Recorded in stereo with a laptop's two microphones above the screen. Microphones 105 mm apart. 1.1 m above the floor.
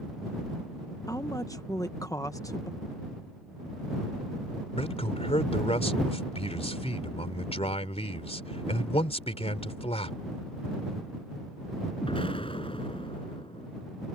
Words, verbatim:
How much will it cost to... Redcoat heard the rustle of Peter's feet among the dry leaves, and at once began to flap.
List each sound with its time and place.
1.1 s a woman speaking: 35° left (ahead or behind)
4.7 s a man speaking: 75° left (ahead or behind)
12.0 s an explosion: 60° left (ahead or behind)